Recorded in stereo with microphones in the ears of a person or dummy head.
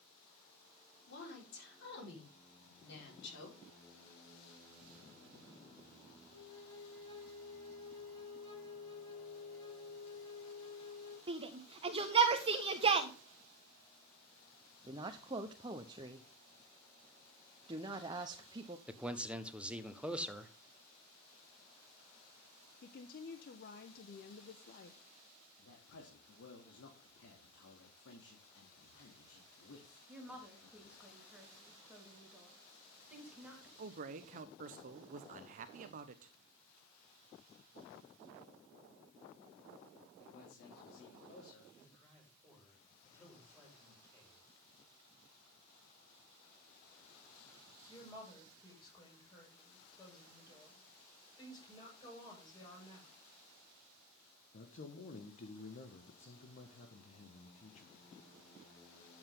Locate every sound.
1.1 s a woman speaking: 65° left (ahead or behind), 6 m
6.3 s a flute: 25° left (ahead or behind), 6 m
11.3 s a shout: 30° right (ahead or behind), 1.5 m
14.9 s a woman speaking: 25° right (ahead or behind), 0.9 m
18.9 s a man speaking: 10° right (ahead or behind), 1.3 m
22.8 s a woman speaking: 55° left (ahead or behind), 1.1 m
25.6 s a man speaking: 75° left (ahead or behind), 2.5 m
30.1 s a woman speaking: 5° right (ahead or behind), 3.5 m
33.8 s a man speaking: 40° right (ahead or behind), 0.9 m
40.2 s a man speaking: 55° left (ahead or behind), 3 m
41.8 s a man speaking: 10° left (ahead or behind), 6.5 m
47.9 s a woman speaking: 25° left (ahead or behind), 7.5 m
54.5 s a man speaking: 45° left (ahead or behind), 1.5 m